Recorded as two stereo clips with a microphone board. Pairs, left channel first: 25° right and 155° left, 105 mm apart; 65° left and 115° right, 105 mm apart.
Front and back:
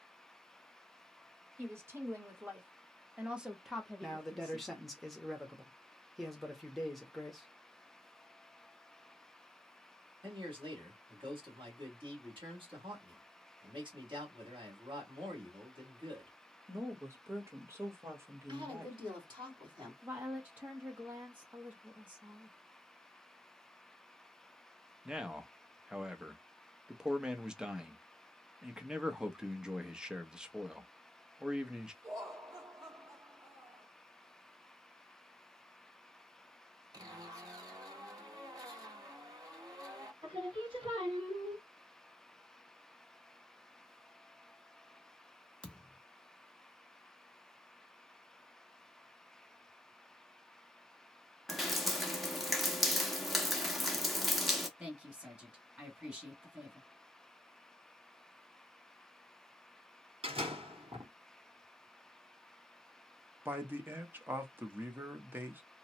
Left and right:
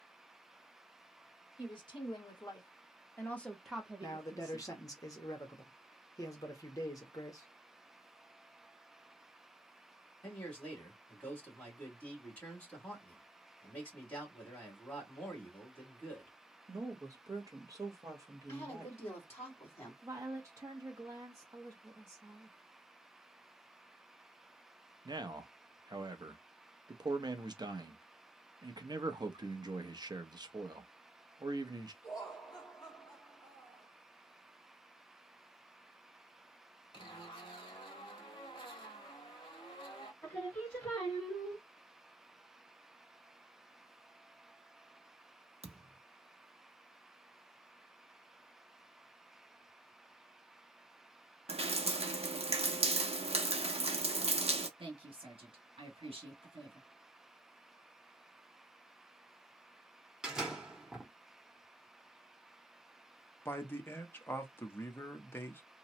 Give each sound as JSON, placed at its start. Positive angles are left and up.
{"t": 1.6, "sound": "a woman speaking", "azimuth_deg": 95, "distance_m": 1.5}
{"t": 4.0, "sound": "a man speaking", "azimuth_deg": 65, "distance_m": 0.8}
{"t": 10.2, "sound": "a man speaking", "azimuth_deg": 140, "distance_m": 1.7}
{"t": 16.7, "sound": "a woman speaking", "azimuth_deg": -150, "distance_m": 1.1}
{"t": 18.5, "sound": "a woman speaking", "azimuth_deg": 130, "distance_m": 1.8}
{"t": 20.0, "sound": "a woman speaking", "azimuth_deg": -145, "distance_m": 0.7}
{"t": 25.1, "sound": "a man speaking", "azimuth_deg": -120, "distance_m": 0.6}
{"t": 32.0, "sound": "laughter", "azimuth_deg": 110, "distance_m": 1.7}
{"t": 36.9, "sound": "a zipper", "azimuth_deg": 105, "distance_m": 1.2}
{"t": 40.2, "sound": "singing", "azimuth_deg": 130, "distance_m": 1.9}
{"t": 45.6, "sound": "a thud", "azimuth_deg": -105, "distance_m": 0.8}
{"t": 51.5, "sound": "dripping", "azimuth_deg": -110, "distance_m": 0.7}
{"t": 54.8, "sound": "a woman speaking", "azimuth_deg": -120, "distance_m": 1.5}
{"t": 60.2, "sound": "a door slam", "azimuth_deg": 165, "distance_m": 0.9}
{"t": 63.5, "sound": "a man speaking", "azimuth_deg": 110, "distance_m": 0.7}